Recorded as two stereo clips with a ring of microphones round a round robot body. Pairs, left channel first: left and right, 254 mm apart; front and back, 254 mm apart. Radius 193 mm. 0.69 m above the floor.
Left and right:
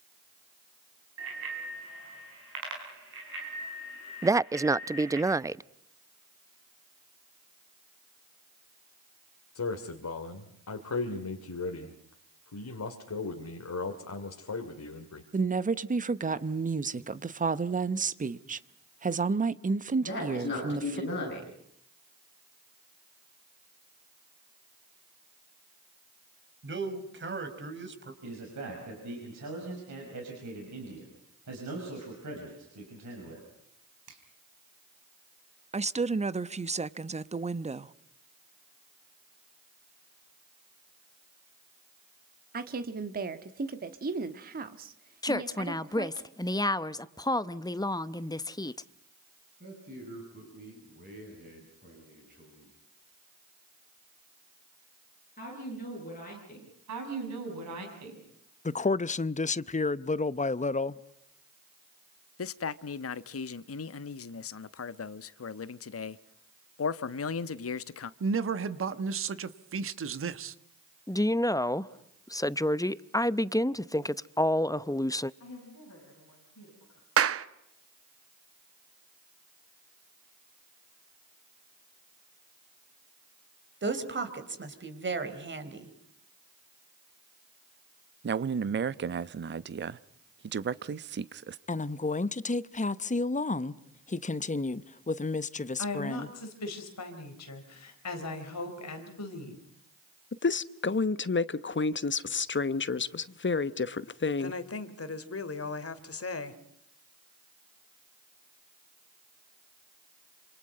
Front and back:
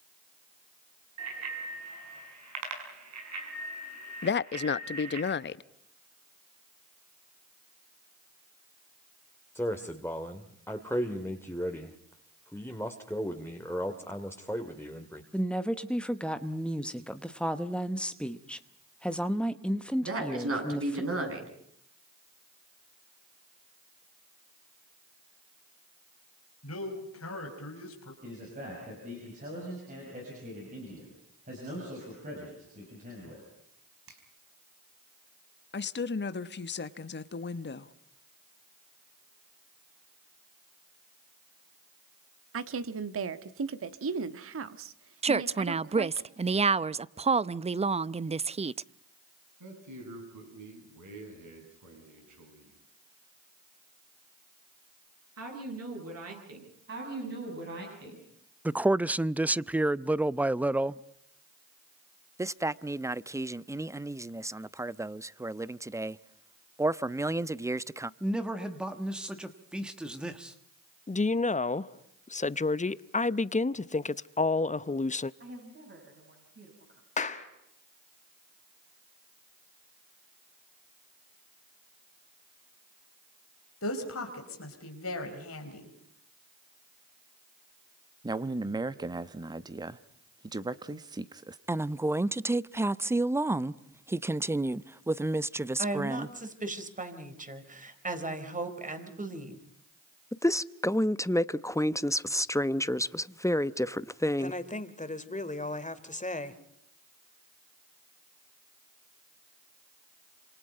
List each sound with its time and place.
1.2 s a bicycle bell: 140° right, 4.5 m; by 5.2 s 145° right, 7.5 m
4.2 s a woman speaking: 15° right, 0.5 m
9.6 s a man speaking: 80° left, 2.5 m
15.3 s a woman speaking: 85° right, 1.0 m
20.0 s a woman speaking: 150° left, 8 m
26.6 s a man speaking: 45° right, 4.5 m
28.2 s a man speaking: 115° right, 6 m
34.1 s a finger snap: 130° right, 3.5 m
35.7 s a woman speaking: 30° right, 1.0 m
42.5 s a woman speaking: 145° right, 1.2 m
45.2 s a woman speaking: 145° left, 0.6 m
49.6 s a man speaking: 155° right, 6.5 m
55.4 s a woman speaking: 155° left, 9.5 m
56.9 s a woman speaking: 120° right, 6.5 m
58.6 s a man speaking: 100° left, 0.6 m
62.4 s a man speaking: 100° left, 0.9 m
68.2 s a man speaking: 95° right, 1.4 m
71.1 s a woman speaking: 25° left, 0.7 m
75.4 s a woman speaking: 135° left, 6.5 m
77.2 s a clap: 65° right, 0.9 m
83.8 s a woman speaking: 45° right, 4 m
88.2 s a man speaking: 110° right, 0.7 m
91.7 s a woman speaking: 110° left, 0.7 m
95.8 s a woman speaking: 120° left, 4.5 m
100.3 s a woman speaking: 75° left, 1.0 m
104.4 s a woman speaking: 60° left, 2.5 m